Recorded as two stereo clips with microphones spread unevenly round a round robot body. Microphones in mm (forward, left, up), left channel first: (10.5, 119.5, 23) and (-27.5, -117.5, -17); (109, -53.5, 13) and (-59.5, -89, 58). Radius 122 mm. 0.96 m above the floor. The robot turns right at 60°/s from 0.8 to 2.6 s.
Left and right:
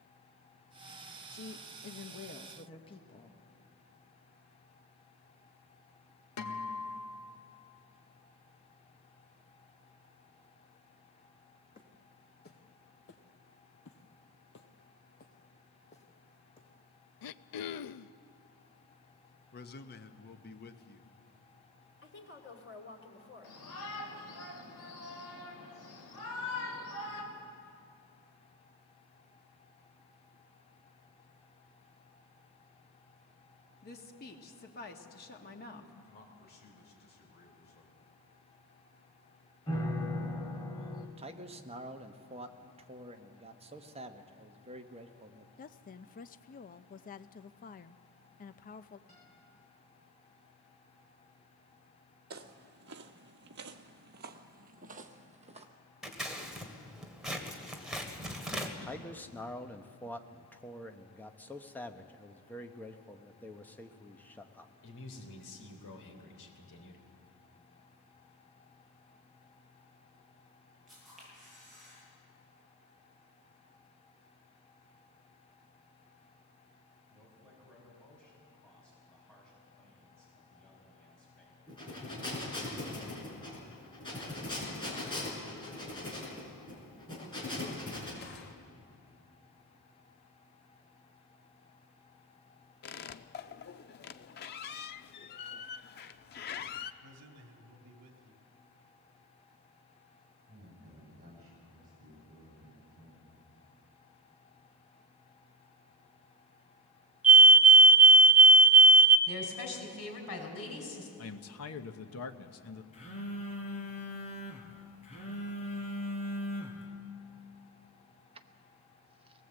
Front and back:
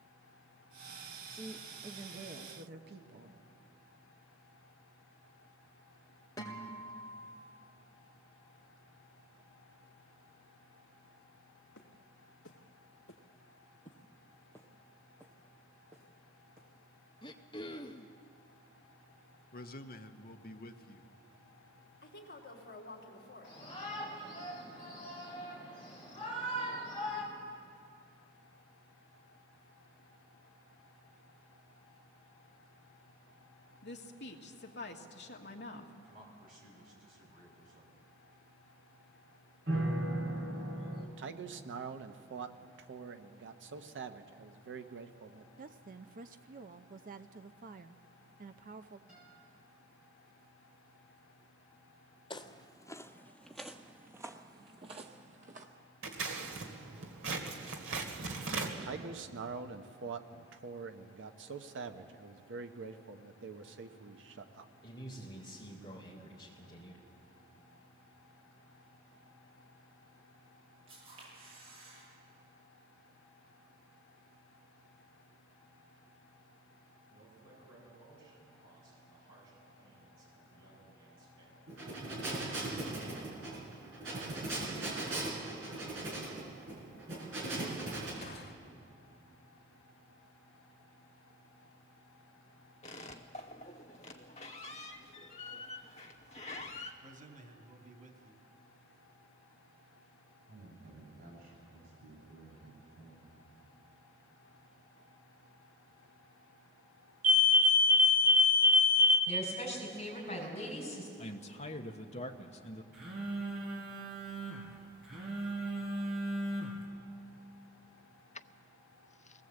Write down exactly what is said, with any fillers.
She is in Wales with her people. Razuman will be with you. I think I'll go for a walk in the forest. This speech sufficed to shut my mouth. Do not pursue this disagreeable subject. Tiger snarled and fought and tore and got so savage I was very grateful that... Just then, fresh fuel was added to the fire, and a powerful... Tigers snarled and fought and tore and got so savage I was very grateful that they were safely shut up. It amuses me to see you grow angry, she continued. They're especially favored by the ladies. I am tired of the darkness and the...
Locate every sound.
1.3 s a woman speaking: 75° left, 1.1 m; by 3.4 s 155° left, 1.1 m
6.4 s a guitar: 90° left, 1.8 m
11.8 s footsteps: 30° left, 2.5 m; by 16.7 s 145° left, 3 m
17.2 s throat clearing: 80° left, 0.5 m
19.5 s a man speaking: 25° left, 1.0 m
22.0 s a woman speaking: 30° left, 3 m
23.4 s a shout: 90° left, 5 m
33.8 s a woman speaking: 25° left, 1.6 m
36.0 s a man speaking: 135° left, 4 m
39.7 s a piano: 150° left, 1.7 m
41.2 s a man speaking: 160° right, 1.1 m
45.6 s a woman speaking: 140° left, 0.6 m
49.1 s a guitar: 135° left, 5.5 m
52.3 s footsteps: 55° right, 1.3 m; by 55.7 s 165° right, 1.5 m
56.0 s scissors: 170° left, 1.9 m
58.8 s a man speaking: 170° left, 1.0 m
64.8 s a man speaking: 85° left, 3.5 m
70.9 s a camera shutter: 170° left, 9.5 m
77.1 s a man speaking: 165° left, 5 m
81.7 s breathing: 150° left, 5 m
88.2 s a gunshot: 30° left, 1.4 m
92.8 s a squeak: 80° left, 0.6 m
97.0 s a man speaking: 120° right, 1.8 m
100.5 s a man speaking: 160° right, 8.5 m
107.2 s a fire alarm: 165° right, 1.3 m
109.3 s a woman speaking: 75° left, 5 m
111.2 s a man speaking: 50° left, 1.0 m
112.9 s a phone buzzing: 140° left, 3.5 m
118.3 s keys jangling: 35° right, 0.5 m